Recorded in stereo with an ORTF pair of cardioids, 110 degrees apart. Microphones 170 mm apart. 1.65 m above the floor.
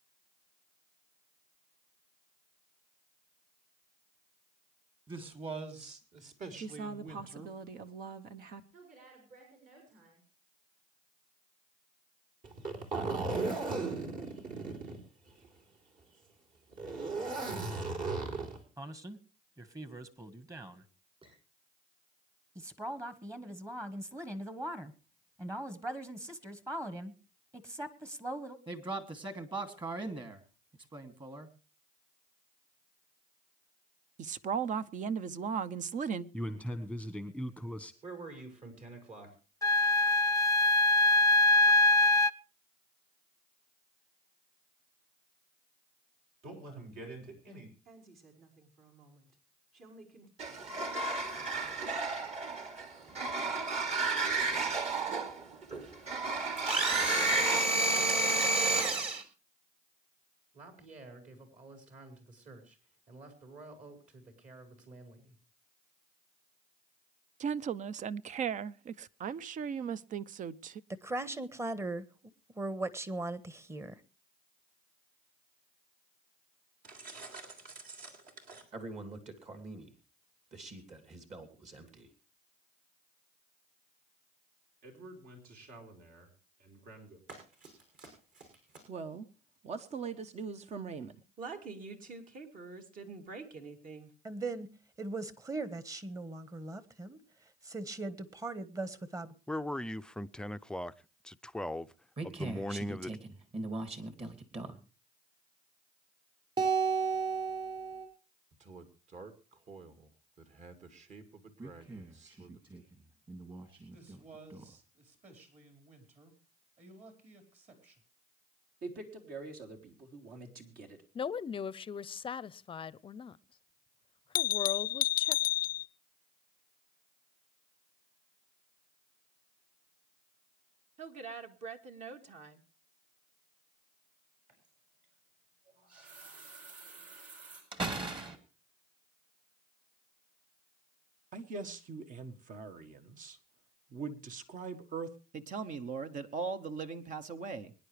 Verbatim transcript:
This was He especially saw in the winter. possibility of love and hap He'll get out of breath in no time. Coniston, your fever has pulled you down. He sprawled off the end of his log and slid into the water, and all his brothers and sisters followed him, except the slow little... They've dropped the second boxcar in there, explained Fuller. He sprawled off the end of his log and slid in... You intend visiting Ilkolas... Where were you from ten o'clock? Don't let him get into any... Pansy said nothing for a moment. She only continued... LaPierre gave up all his time to the search and left the Royal Oak to the care of its landlady. Gentleness and care. Ex- I'm sure you must think so too. The crash and clatter were what she wanted to hear. Everyone looked at Carlini. The sheath at his belt was empty. Edward went to Challoner and Granville. Well, what's the latest news from Raymond? Lucky you two caperers didn't break anything. And then it was clear that she no longer loved him, since she had departed thus without... Where were you from ten o'clock to twelve Great of the morning of the... Great care should be taken in the washing of delicate dog. Until a dark coil that had the shape of a dragon slid taken in the washing of delicate dog. This was, especially in winter, a lucky exception. They picked up various other people who wanted to get it. No one knew if she was satisfied or not. Her world was checked. He'll get out of breath in no time. I guess you Anvarians would describe Earth... They tell me, Lord, that all the living pass away.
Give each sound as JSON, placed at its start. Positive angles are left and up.
{"t": 5.1, "sound": "a man speaking", "azimuth_deg": -30, "distance_m": 3.5}
{"t": 6.6, "sound": "a woman speaking", "azimuth_deg": -65, "distance_m": 1.1}
{"t": 8.7, "sound": "a woman speaking", "azimuth_deg": -50, "distance_m": 6.0}
{"t": 12.4, "sound": "a zipper", "azimuth_deg": -55, "distance_m": 4.0}
{"t": 18.8, "sound": "a man speaking", "azimuth_deg": -20, "distance_m": 1.6}
{"t": 21.2, "sound": "a squeak", "azimuth_deg": -35, "distance_m": 9.5}
{"t": 22.6, "sound": "a woman speaking", "azimuth_deg": -15, "distance_m": 1.4}
{"t": 28.7, "sound": "a man speaking", "azimuth_deg": -30, "distance_m": 2.5}
{"t": 34.2, "sound": "a woman speaking", "azimuth_deg": -50, "distance_m": 0.8}
{"t": 36.3, "sound": "a man speaking", "azimuth_deg": -10, "distance_m": 1.3}
{"t": 38.0, "sound": "a man speaking", "azimuth_deg": -55, "distance_m": 6.5}
{"t": 39.6, "sound": "a flute", "azimuth_deg": 20, "distance_m": 0.7}
{"t": 46.4, "sound": "a man speaking", "azimuth_deg": -65, "distance_m": 8.0}
{"t": 47.9, "sound": "a woman speaking", "azimuth_deg": -60, "distance_m": 5.5}
{"t": 50.4, "sound": "a sliding door", "azimuth_deg": -45, "distance_m": 2.5}
{"t": 56.7, "sound": "a blender", "azimuth_deg": -40, "distance_m": 3.0}
{"t": 60.5, "sound": "a man speaking", "azimuth_deg": -50, "distance_m": 5.0}
{"t": 67.4, "sound": "a woman speaking", "azimuth_deg": -45, "distance_m": 0.6}
{"t": 69.2, "sound": "a woman speaking", "azimuth_deg": -55, "distance_m": 0.7}
{"t": 70.9, "sound": "a woman speaking", "azimuth_deg": -15, "distance_m": 1.2}
{"t": 76.8, "sound": "keys jangling", "azimuth_deg": -60, "distance_m": 3.5}
{"t": 78.7, "sound": "a man speaking", "azimuth_deg": -45, "distance_m": 3.0}
{"t": 84.8, "sound": "a man speaking", "azimuth_deg": -65, "distance_m": 4.0}
{"t": 87.3, "sound": "running footsteps", "azimuth_deg": -55, "distance_m": 6.0}
{"t": 88.9, "sound": "a woman speaking", "azimuth_deg": -40, "distance_m": 1.0}
{"t": 91.4, "sound": "a woman speaking", "azimuth_deg": -55, "distance_m": 3.0}
{"t": 94.2, "sound": "a woman speaking", "azimuth_deg": -20, "distance_m": 1.4}
{"t": 99.5, "sound": "a man speaking", "azimuth_deg": 5, "distance_m": 0.5}
{"t": 102.2, "sound": "a man speaking", "azimuth_deg": -35, "distance_m": 2.5}
{"t": 106.6, "sound": "a guitar", "azimuth_deg": -35, "distance_m": 6.5}
{"t": 108.5, "sound": "a man speaking", "azimuth_deg": -45, "distance_m": 2.5}
{"t": 111.6, "sound": "a man speaking", "azimuth_deg": -30, "distance_m": 3.0}
{"t": 113.9, "sound": "a man speaking", "azimuth_deg": -45, "distance_m": 5.0}
{"t": 118.8, "sound": "a man speaking", "azimuth_deg": -65, "distance_m": 4.0}
{"t": 121.2, "sound": "a woman speaking", "azimuth_deg": 30, "distance_m": 0.6}
{"t": 124.3, "sound": "a bell", "azimuth_deg": 60, "distance_m": 0.5}
{"t": 131.0, "sound": "a woman speaking", "azimuth_deg": -45, "distance_m": 1.9}
{"t": 134.5, "sound": "a running tap", "azimuth_deg": -50, "distance_m": 7.0}
{"t": 137.7, "sound": "a door slam", "azimuth_deg": -30, "distance_m": 2.5}
{"t": 141.3, "sound": "a man speaking", "azimuth_deg": -50, "distance_m": 1.6}
{"t": 145.3, "sound": "a man speaking", "azimuth_deg": -50, "distance_m": 0.9}